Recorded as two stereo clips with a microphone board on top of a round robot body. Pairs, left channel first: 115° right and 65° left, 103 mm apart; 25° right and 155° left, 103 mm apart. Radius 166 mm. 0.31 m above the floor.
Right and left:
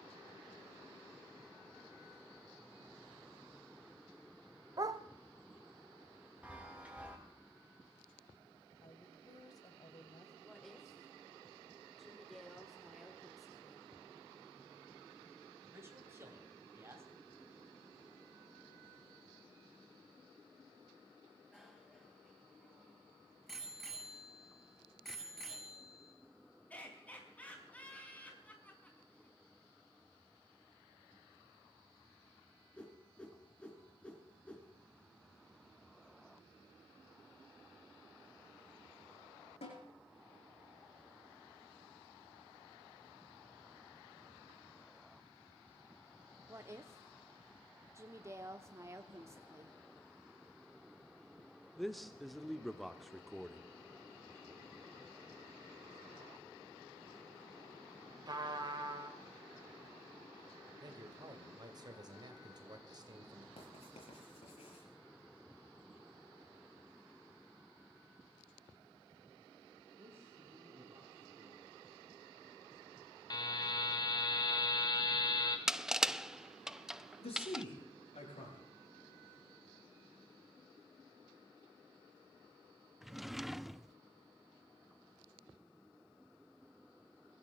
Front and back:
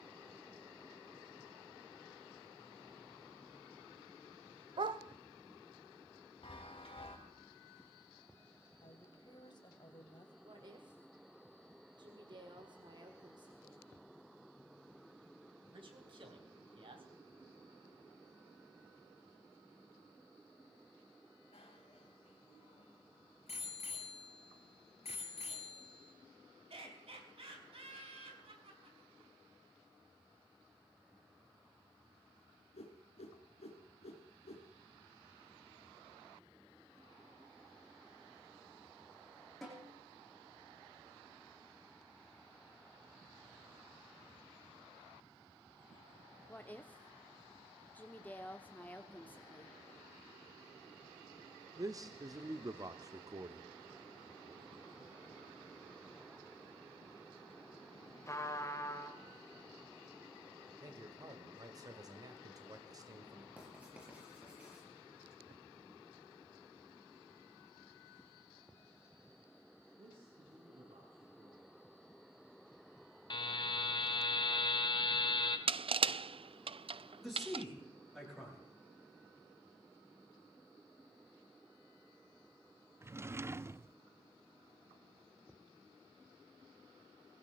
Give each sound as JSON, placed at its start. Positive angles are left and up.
{"t": 4.8, "sound": "a dog barking", "azimuth_deg": 120, "distance_m": 0.7}
{"t": 6.4, "sound": "a chime", "azimuth_deg": -10, "distance_m": 3.0}
{"t": 8.8, "sound": "a woman speaking", "azimuth_deg": -65, "distance_m": 2.5}
{"t": 10.4, "sound": "a woman speaking", "azimuth_deg": 160, "distance_m": 2.0}
{"t": 15.7, "sound": "a man speaking", "azimuth_deg": 130, "distance_m": 3.0}
{"t": 21.5, "sound": "a bicycle bell", "azimuth_deg": -25, "distance_m": 6.5}
{"t": 26.7, "sound": "laughter", "azimuth_deg": 175, "distance_m": 5.5}
{"t": 32.7, "sound": "a whoosh", "azimuth_deg": -35, "distance_m": 2.5}
{"t": 39.6, "sound": "a snare drum", "azimuth_deg": -110, "distance_m": 8.5}
{"t": 46.5, "sound": "a woman speaking", "azimuth_deg": 40, "distance_m": 1.1}
{"t": 51.8, "sound": "a man speaking", "azimuth_deg": 160, "distance_m": 1.0}
{"t": 58.3, "sound": "a trumpet", "azimuth_deg": 30, "distance_m": 1.9}
{"t": 60.8, "sound": "a man speaking", "azimuth_deg": 110, "distance_m": 2.0}
{"t": 63.6, "sound": "writing", "azimuth_deg": -125, "distance_m": 6.0}
{"t": 70.0, "sound": "a man speaking", "azimuth_deg": 130, "distance_m": 3.5}
{"t": 73.3, "sound": "a buzzer", "azimuth_deg": -65, "distance_m": 1.6}
{"t": 75.7, "sound": "crushing", "azimuth_deg": 150, "distance_m": 0.5}
{"t": 77.2, "sound": "a man speaking", "azimuth_deg": -115, "distance_m": 8.5}
{"t": 83.0, "sound": "a drawer", "azimuth_deg": 155, "distance_m": 0.5}